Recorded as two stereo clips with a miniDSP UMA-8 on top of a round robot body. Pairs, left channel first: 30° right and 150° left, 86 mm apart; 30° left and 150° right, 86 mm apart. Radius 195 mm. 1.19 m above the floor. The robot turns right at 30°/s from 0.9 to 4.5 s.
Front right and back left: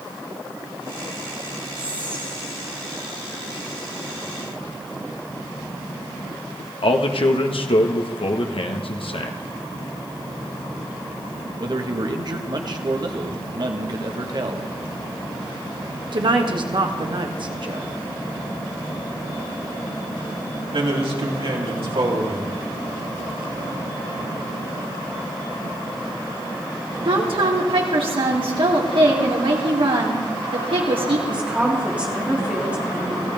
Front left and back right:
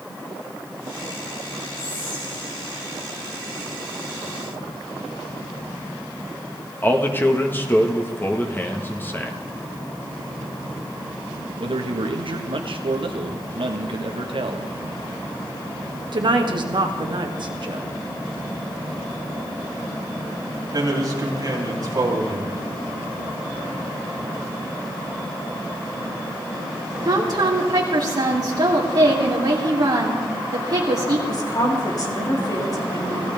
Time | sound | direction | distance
1.8 | whispering | 35° left | 5 m
6.8 | a man speaking | 40° right | 1.7 m
11.6 | a man speaking | 170° right | 1.7 m
16.1 | a woman speaking | straight behind | 2 m
20.7 | a man speaking | 165° left | 3.5 m
27.1 | a woman speaking | 165° left | 3.5 m
31.3 | a woman speaking | 75° left | 3.5 m